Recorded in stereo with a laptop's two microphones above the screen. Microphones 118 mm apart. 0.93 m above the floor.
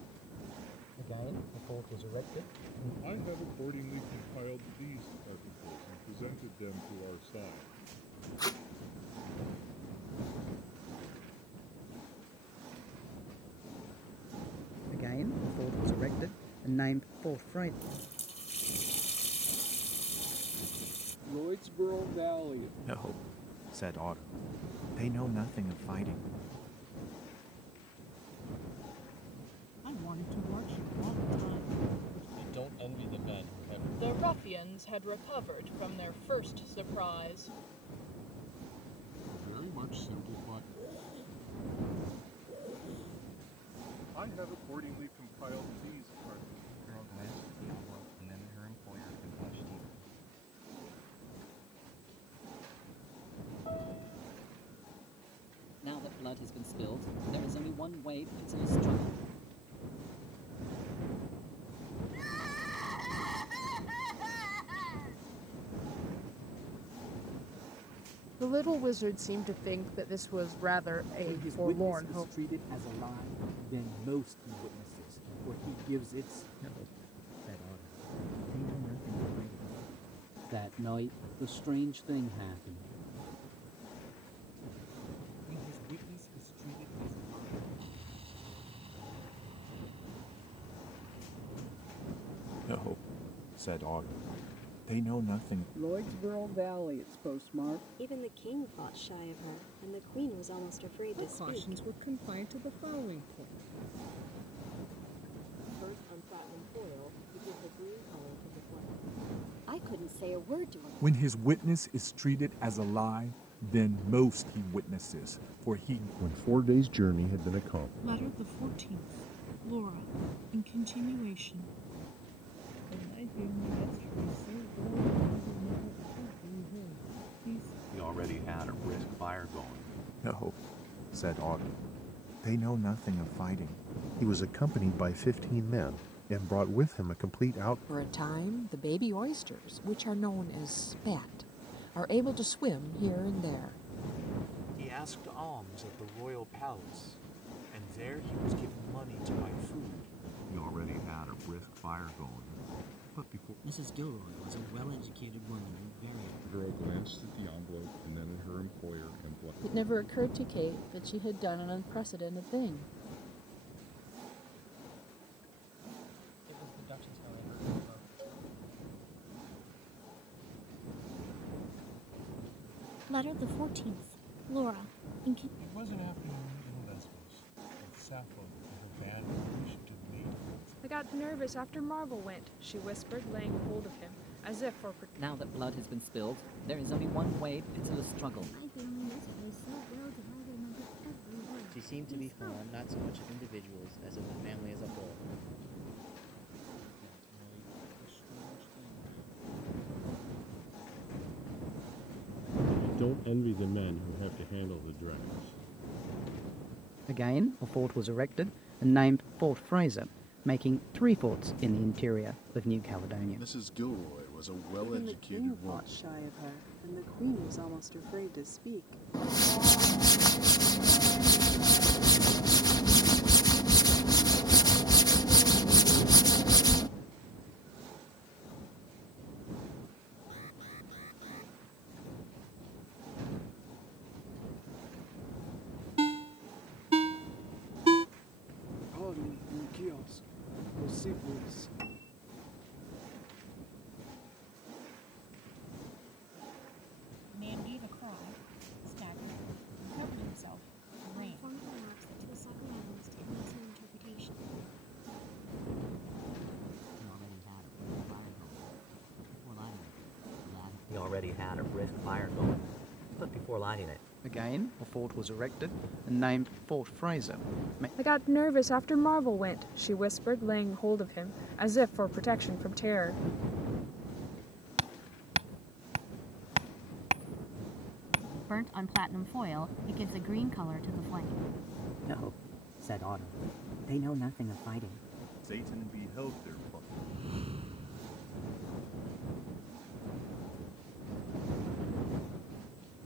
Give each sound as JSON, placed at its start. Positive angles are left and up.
{"t": 1.0, "sound": "a man speaking", "side_deg": 60}
{"t": 3.0, "sound": "a man speaking", "side_deg": 65}
{"t": 8.4, "sound": "tape being pulled", "side_deg": 35}
{"t": 14.9, "sound": "a man speaking", "side_deg": 25}
{"t": 17.8, "sound": "a running tap", "side_deg": 80}
{"t": 21.3, "sound": "a woman speaking", "side_deg": -60}
{"t": 22.9, "sound": "a man speaking", "side_deg": 5}
{"t": 29.8, "sound": "a woman speaking", "side_deg": 85}
{"t": 32.4, "sound": "a man speaking", "side_deg": 70}
{"t": 33.9, "sound": "a woman speaking", "side_deg": 80}
{"t": 39.3, "sound": "a man speaking", "side_deg": -70}
{"t": 40.7, "sound": "a zipper", "side_deg": -65}
{"t": 44.1, "sound": "a man speaking", "side_deg": -35}
{"t": 46.8, "sound": "a man speaking", "side_deg": -15}
{"t": 53.6, "sound": "a piano", "side_deg": 65}
{"t": 55.8, "sound": "a man speaking", "side_deg": 65}
{"t": 62.1, "sound": "crying", "side_deg": 0}
{"t": 68.4, "sound": "a woman speaking", "side_deg": -30}
{"t": 71.2, "sound": "a man speaking", "side_deg": -35}
{"t": 76.6, "sound": "a man speaking", "side_deg": 10}
{"t": 80.5, "sound": "a man speaking", "side_deg": -50}
{"t": 85.5, "sound": "a man speaking", "side_deg": -70}
{"t": 87.8, "sound": "an explosion", "side_deg": -60}
{"t": 92.7, "sound": "a man speaking", "side_deg": 55}
{"t": 95.8, "sound": "a woman speaking", "side_deg": -30}
{"t": 98.0, "sound": "a woman speaking", "side_deg": 70}
{"t": 101.2, "sound": "a woman speaking", "side_deg": -75}
{"t": 105.8, "sound": "a woman speaking", "side_deg": -65}
{"t": 109.7, "sound": "a woman speaking", "side_deg": -55}
{"t": 111.0, "sound": "a man speaking", "side_deg": -25}
{"t": 116.2, "sound": "a man speaking", "side_deg": -45}
{"t": 118.0, "sound": "a woman speaking", "side_deg": -85}
{"t": 122.9, "sound": "a woman speaking", "side_deg": 75}
{"t": 127.9, "sound": "a man speaking", "side_deg": 10}
{"t": 130.2, "sound": "a man speaking", "side_deg": 30}
{"t": 134.2, "sound": "a man speaking", "side_deg": 25}
{"t": 137.9, "sound": "a woman speaking", "side_deg": 40}
{"t": 144.8, "sound": "a man speaking", "side_deg": 5}
{"t": 150.5, "sound": "a man speaking", "side_deg": -25}
{"t": 153.6, "sound": "a man speaking", "side_deg": -55}
{"t": 156.4, "sound": "a man speaking", "side_deg": -45}
{"t": 159.6, "sound": "a woman speaking", "side_deg": 40}
{"t": 166.5, "sound": "a man speaking", "side_deg": -55}
{"t": 168.2, "sound": "a cowbell", "side_deg": -50}
{"t": 173.1, "sound": "a woman speaking", "side_deg": -60}
{"t": 175.6, "sound": "a man speaking", "side_deg": 70}
{"t": 180.8, "sound": "a woman speaking", "side_deg": 0}
{"t": 185.2, "sound": "a man speaking", "side_deg": -15}
{"t": 188.4, "sound": "a woman speaking", "side_deg": 35}
{"t": 191.7, "sound": "a man speaking", "side_deg": -5}
{"t": 197.0, "sound": "a man speaking", "side_deg": -85}
{"t": 202.8, "sound": "a man speaking", "side_deg": 85}
{"t": 207.1, "sound": "a man speaking", "side_deg": -10}
{"t": 213.4, "sound": "a man speaking", "side_deg": 50}
{"t": 214.8, "sound": "a woman speaking", "side_deg": -35}
{"t": 219.1, "sound": "a whoosh", "side_deg": 35}
{"t": 230.3, "sound": "an alarm", "side_deg": 80}
{"t": 236.0, "sound": "a ringtone", "side_deg": -60}
{"t": 238.8, "sound": "a man speaking", "side_deg": 10}
{"t": 241.8, "sound": "a piano", "side_deg": -30}
{"t": 247.3, "sound": "a woman speaking", "side_deg": -65}
{"t": 251.2, "sound": "a woman speaking", "side_deg": -75}
{"t": 257.0, "sound": "a man speaking", "side_deg": -45}
{"t": 260.9, "sound": "a man speaking", "side_deg": 20}
{"t": 264.2, "sound": "a man speaking", "side_deg": -10}
{"t": 268.0, "sound": "a woman speaking", "side_deg": 30}
{"t": 274.8, "sound": "hammering", "side_deg": -80}
{"t": 278.5, "sound": "a woman speaking", "side_deg": -15}
{"t": 282.1, "sound": "a man speaking", "side_deg": 30}
{"t": 285.4, "sound": "a man speaking", "side_deg": 30}
{"t": 286.9, "sound": "a whoosh", "side_deg": -60}